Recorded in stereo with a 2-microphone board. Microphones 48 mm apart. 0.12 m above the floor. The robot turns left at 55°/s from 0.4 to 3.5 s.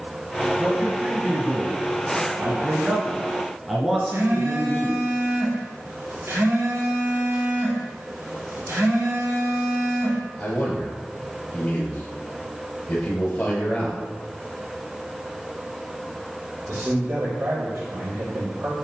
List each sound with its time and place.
0.6 s a man speaking: 15° right, 1.5 m; by 5.0 s 175° right, 1.5 m
4.1 s a phone buzzing: 60° right (ahead or behind), 2 m
10.4 s a man speaking: 40° left (ahead or behind), 2.5 m
16.7 s a man speaking: 60° right (ahead or behind), 2.5 m